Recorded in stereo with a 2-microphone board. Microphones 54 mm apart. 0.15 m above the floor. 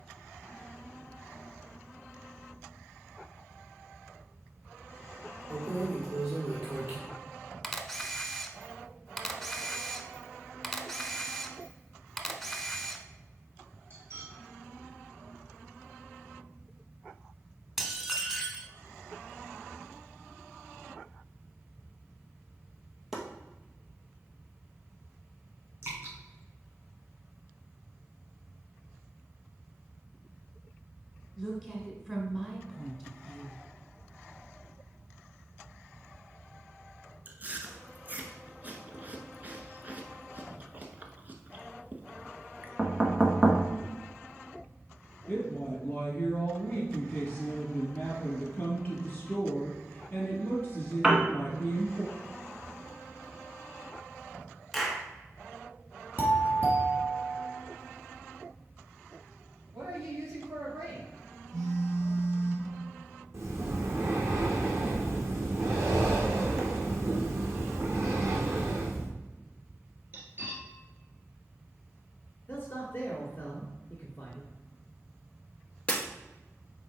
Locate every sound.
5.5 s keys jangling: 60° right (ahead or behind), 2.5 m
7.6 s a camera shutter: 5° left (ahead or behind), 0.8 m
13.9 s cutlery clinking: 50° right (ahead or behind), 3 m
17.8 s dishes clattering: 5° right (ahead or behind), 1.0 m
23.1 s chopping: 5° right (ahead or behind), 1.9 m
25.8 s dripping: 50° right (ahead or behind), 3 m
31.4 s a woman speaking: 10° right (ahead or behind), 1.1 m
37.2 s chewing: 30° right (ahead or behind), 0.9 m
42.8 s knocking: 25° right (ahead or behind), 1.1 m
45.3 s a woman speaking: 20° left (ahead or behind), 2.5 m
51.0 s a piano: 20° right (ahead or behind), 1.2 m
54.7 s a clap: 5° left (ahead or behind), 1.3 m
56.2 s a doorbell: 40° right (ahead or behind), 1.8 m
59.7 s a woman speaking: 65° right (ahead or behind), 2.5 m
61.5 s a phone buzzing: 75° right (ahead or behind), 3 m
63.3 s breathing: 60° right (ahead or behind), 1.6 m
70.1 s cutlery clinking: 40° right (ahead or behind), 2.5 m
72.5 s a man speaking: 30° left (ahead or behind), 2.0 m
75.9 s breaking glass: 25° left (ahead or behind), 1.0 m